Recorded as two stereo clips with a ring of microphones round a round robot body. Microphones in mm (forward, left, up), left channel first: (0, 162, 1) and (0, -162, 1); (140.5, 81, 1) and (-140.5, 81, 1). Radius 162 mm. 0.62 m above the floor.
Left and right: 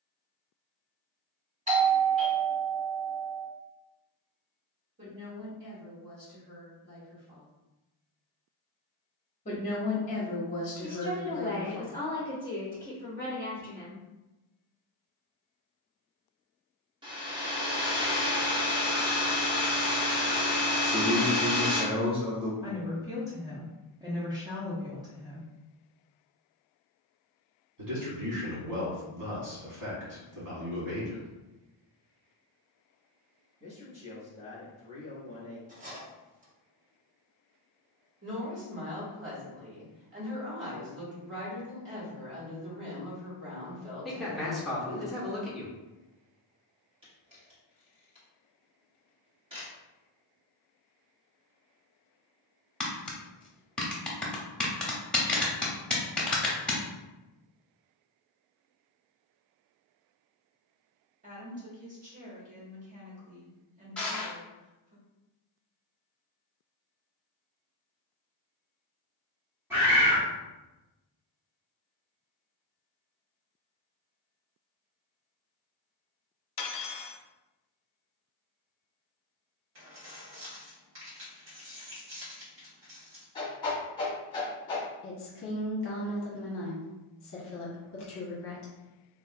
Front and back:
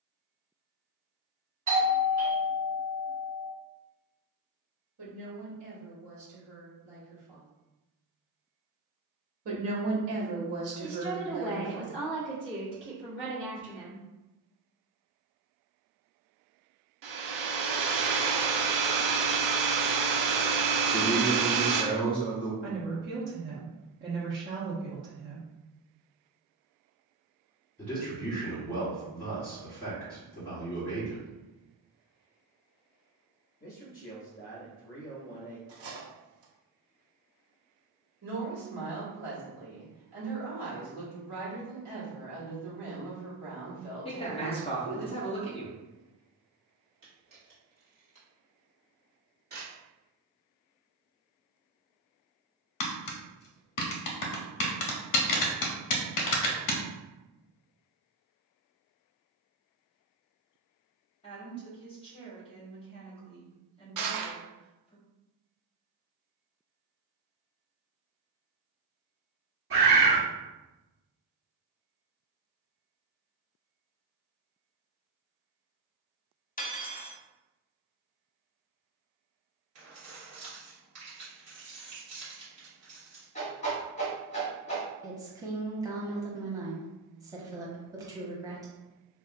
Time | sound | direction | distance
1.7 | a doorbell | 145° right | 1.9 m
5.0 | a woman speaking | 145° right | 1.7 m
9.4 | a woman speaking | 155° left | 1.2 m
10.8 | a woman speaking | 145° right | 1.4 m
17.0 | a hair dryer | 165° right | 0.6 m
20.8 | a man speaking | 45° right | 0.6 m
22.6 | a woman speaking | 160° right | 0.6 m
27.8 | a man speaking | 85° right | 1.8 m
33.6 | a man speaking | 30° right | 1.0 m
35.7 | cutlery clinking | 155° right | 0.8 m
38.2 | a woman speaking | 145° right | 1.5 m
44.0 | a man speaking | straight ahead | 0.7 m
47.0 | a camera shutter | 150° right | 1.3 m
52.8 | tapping | 5° left | 0.6 m
61.2 | a woman speaking | 50° right | 0.9 m
64.0 | crushing | 175° left | 0.6 m
69.7 | a bird | 170° right | 1.5 m
76.6 | cutlery clinking | 65° left | 0.6 m
79.8 | keys jangling | 140° right | 1.2 m
83.3 | a whoosh | 30° left | 1.3 m
85.0 | a woman speaking | 110° left | 0.9 m